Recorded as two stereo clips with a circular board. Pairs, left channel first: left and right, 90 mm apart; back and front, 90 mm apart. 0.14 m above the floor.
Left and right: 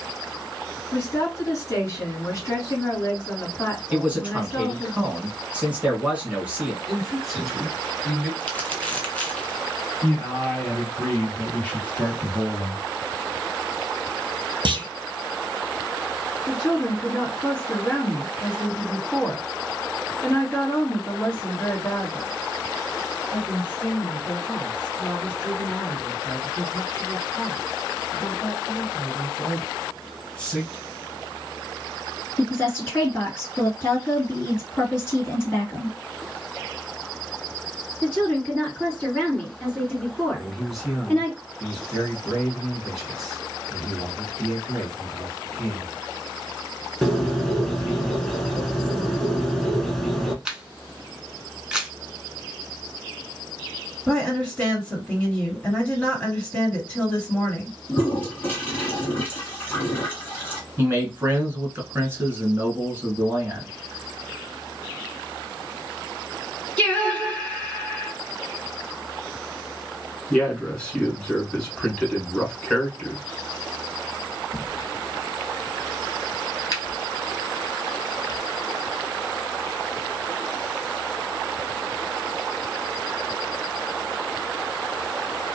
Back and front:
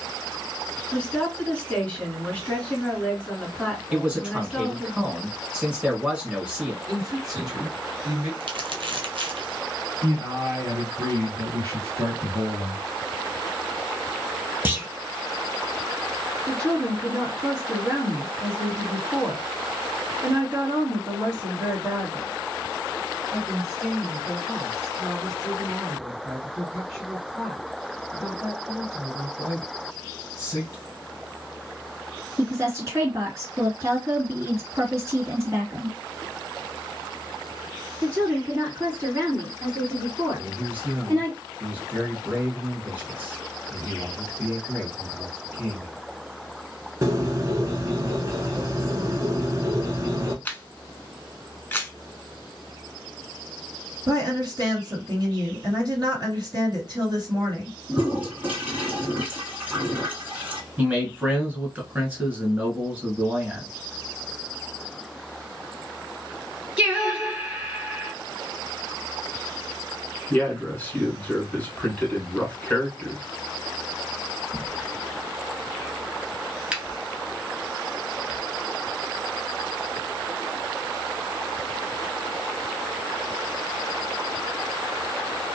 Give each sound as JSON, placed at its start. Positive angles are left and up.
{"t": 0.9, "sound": "a woman speaking", "azimuth_deg": 110, "distance_m": 1.6}
{"t": 3.9, "sound": "a man speaking", "azimuth_deg": -55, "distance_m": 1.1}
{"t": 6.9, "sound": "a man speaking", "azimuth_deg": 10, "distance_m": 2.0}
{"t": 8.4, "sound": "crumpling", "azimuth_deg": 15, "distance_m": 0.7}
{"t": 10.0, "sound": "a man speaking", "azimuth_deg": 30, "distance_m": 2.0}
{"t": 14.7, "sound": "a clunk", "azimuth_deg": -70, "distance_m": 0.6}
{"t": 16.5, "sound": "a woman speaking", "azimuth_deg": 25, "distance_m": 1.5}
{"t": 23.3, "sound": "a woman speaking", "azimuth_deg": 90, "distance_m": 1.5}
{"t": 29.4, "sound": "a man speaking", "azimuth_deg": 165, "distance_m": 1.5}
{"t": 32.4, "sound": "a woman speaking", "azimuth_deg": 40, "distance_m": 1.9}
{"t": 38.0, "sound": "a woman speaking", "azimuth_deg": 30, "distance_m": 1.8}
{"t": 40.3, "sound": "a man speaking", "azimuth_deg": 0, "distance_m": 1.4}
{"t": 47.0, "sound": "a bird", "azimuth_deg": 5, "distance_m": 0.8}
{"t": 50.5, "sound": "a camera shutter", "azimuth_deg": -155, "distance_m": 0.6}
{"t": 54.1, "sound": "a woman speaking", "azimuth_deg": 15, "distance_m": 2.5}
{"t": 57.9, "sound": "a toilet flushing", "azimuth_deg": 55, "distance_m": 1.6}
{"t": 60.8, "sound": "a man speaking", "azimuth_deg": -55, "distance_m": 1.3}
{"t": 66.8, "sound": "singing", "azimuth_deg": 50, "distance_m": 1.1}
{"t": 70.3, "sound": "a man speaking", "azimuth_deg": 150, "distance_m": 1.3}
{"t": 74.5, "sound": "a crack", "azimuth_deg": 75, "distance_m": 0.8}